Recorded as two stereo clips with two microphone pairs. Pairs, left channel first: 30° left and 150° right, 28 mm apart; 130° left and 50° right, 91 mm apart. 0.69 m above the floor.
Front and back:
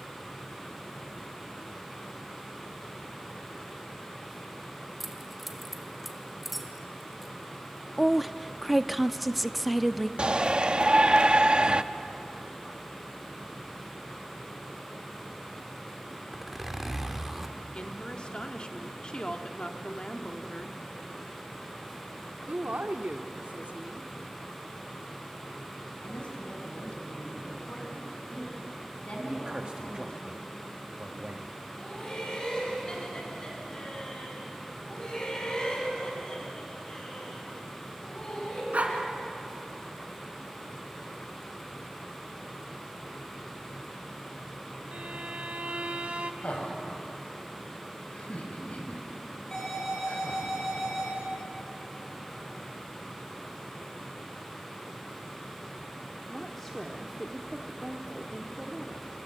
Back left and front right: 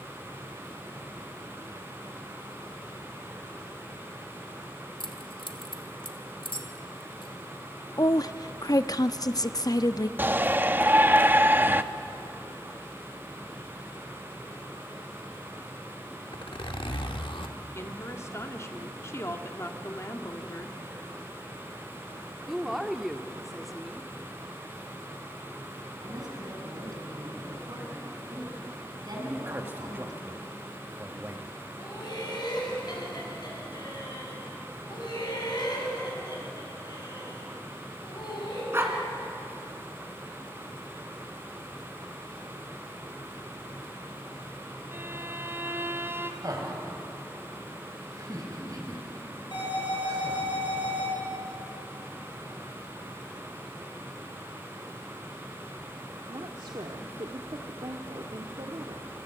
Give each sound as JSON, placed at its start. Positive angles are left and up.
{"t": 5.0, "sound": "keys jangling", "azimuth_deg": 125, "distance_m": 2.0}
{"t": 8.0, "sound": "a woman speaking", "azimuth_deg": 120, "distance_m": 0.8}
{"t": 10.2, "sound": "a shout", "azimuth_deg": -110, "distance_m": 1.0}
{"t": 16.3, "sound": "a zipper", "azimuth_deg": 130, "distance_m": 1.2}
{"t": 17.8, "sound": "a woman speaking", "azimuth_deg": 80, "distance_m": 1.8}
{"t": 22.5, "sound": "a woman speaking", "azimuth_deg": -140, "distance_m": 1.5}
{"t": 26.0, "sound": "a woman speaking", "azimuth_deg": -10, "distance_m": 6.5}
{"t": 29.2, "sound": "a man speaking", "azimuth_deg": -105, "distance_m": 1.4}
{"t": 31.8, "sound": "laughter", "azimuth_deg": 90, "distance_m": 6.5}
{"t": 38.7, "sound": "a dog barking", "azimuth_deg": -115, "distance_m": 3.0}
{"t": 44.9, "sound": "a violin", "azimuth_deg": -115, "distance_m": 1.4}
{"t": 46.4, "sound": "laughter", "azimuth_deg": -5, "distance_m": 5.0}
{"t": 49.5, "sound": "an alarm", "azimuth_deg": 100, "distance_m": 9.5}
{"t": 56.3, "sound": "a woman speaking", "azimuth_deg": -45, "distance_m": 1.5}